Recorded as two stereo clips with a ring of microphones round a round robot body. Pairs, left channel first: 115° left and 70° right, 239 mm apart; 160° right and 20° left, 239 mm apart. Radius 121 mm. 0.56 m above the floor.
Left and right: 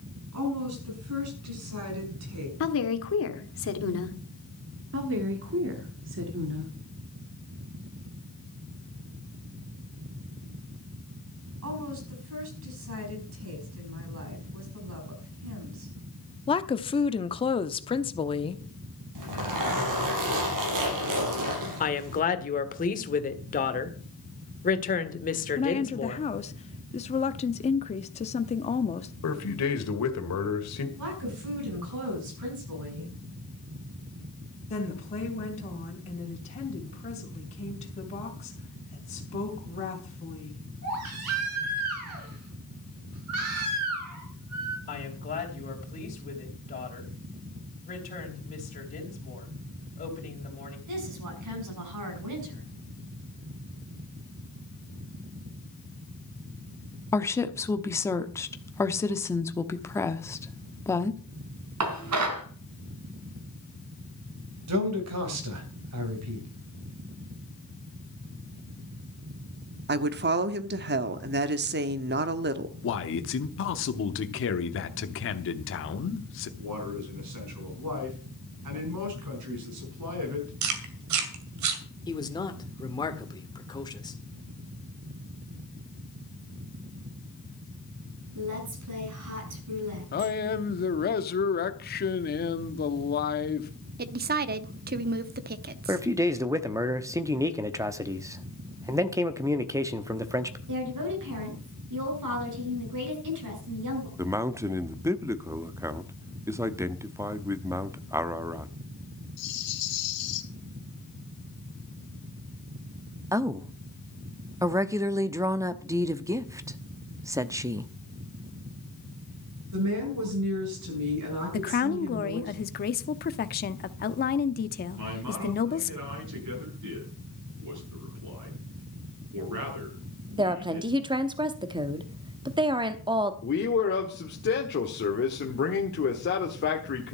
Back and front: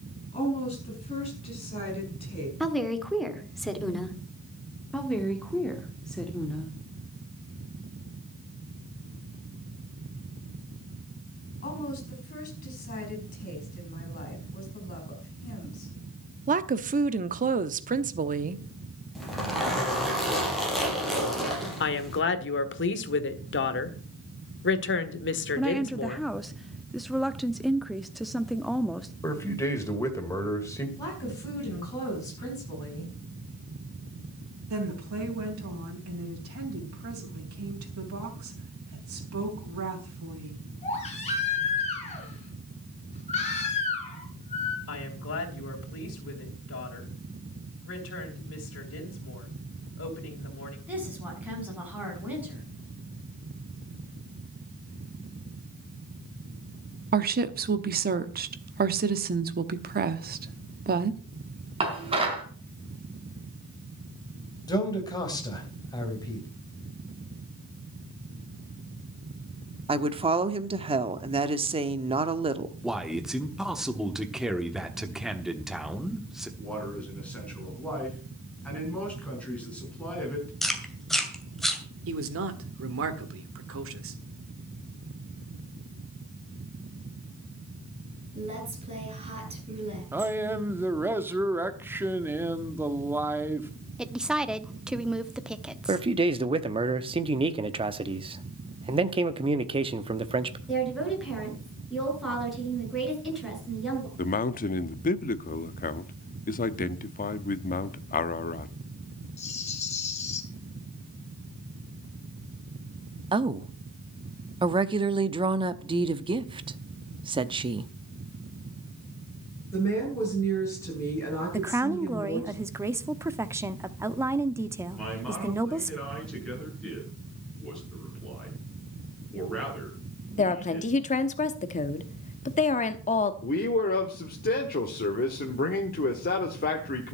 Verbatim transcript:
Almost the first decided take. How very queer, said Una. How very queer, said Una. Almost the first decided taste in my life was the love of hymns. Lack of food and clothes, principally. I am glad you are pleased with it, daughter, returned Mister Dinsmore. When I entered the house, this reluctance increased to something almost. For a few days to wit the murder seemed... Lack of food and clothes, principally. Then the play went on, and an attendant presently came to the box and spoke wrathfully. I am glad you are pleased with it, daughter, returned Mister Dinsmore, opening the morning. This is what comes of a hard winter. Our ships will be searched, our citizens will be pressed, but... Dom da Costa, I repeat. I would follow him to hell, and that is saying not a little. Why, it's impossible to carry that to Camden Town. Water is an essential of life, and in most countries the supply of it... He was not remarkably precocious. Let's play hot roulette. I am the resurrection and the life. It decided to remove the pickets. For a few days, the Witham murder seemed unique in atrocities. And then came a communication from the French... They are devoted parents, the old father taking the greatest interest in the young one. The mountain in the biblical account is identified with Mount Ararat. Oh, a regularly drawn-up deed of gift, said she. The man was nearest to me, and I could see him. The crowning glory of his graceful perfection of outline and detail is the noblest... My and I together did, was the reply. Or rather... There are plenty who transgress the code, but they are in all... We were of substantial service in bringing to a satisfactory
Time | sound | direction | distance
0.3 | a woman speaking | 90° right | 8.5 m
2.6 | a woman speaking | 115° left | 1.8 m
4.9 | a woman speaking | 70° right | 1.5 m
11.6 | a woman speaking | 100° right | 6 m
16.5 | a woman speaking | 55° left | 0.8 m
19.1 | a zipper | 70° right | 4.5 m
21.8 | a woman speaking | 165° left | 1.5 m
25.6 | a woman speaking | 110° left | 0.6 m
29.2 | a man speaking | 125° left | 2 m
31.0 | a woman speaking | 80° right | 6.5 m
34.7 | a woman speaking | 50° left | 3 m
40.8 | a baby crying | 95° right | 4 m
44.9 | a woman speaking | 165° left | 3 m
50.9 | a woman speaking | 60° right | 6.5 m
57.1 | a woman speaking | 40° left | 0.9 m
61.8 | dishes clattering | 45° right | 4 m
64.7 | a man speaking | 85° right | 3 m
69.9 | a woman speaking | 40° right | 1.0 m
72.8 | a man speaking | 110° left | 1.0 m
76.6 | a man speaking | 75° right | 5 m
80.6 | chewing | 70° right | 2 m
82.1 | a man speaking | 40° left | 1.7 m
88.3 | a woman speaking | 45° right | 8 m
90.1 | a man speaking | 100° left | 1.1 m
94.0 | a woman speaking | 65° right | 0.9 m
95.9 | a man speaking | 10° right | 0.9 m
100.7 | a woman speaking | 65° right | 7.5 m
104.2 | a man speaking | 140° right | 0.8 m
109.4 | a rattle | 140° left | 1.9 m
113.3 | a woman speaking | 10° right | 0.7 m
119.7 | a woman speaking | 80° right | 8.5 m
121.5 | a woman speaking | 95° left | 0.7 m
125.0 | a man speaking | 70° right | 8 m
130.4 | a woman speaking | 125° right | 0.8 m
133.4 | a man speaking | 155° left | 1.3 m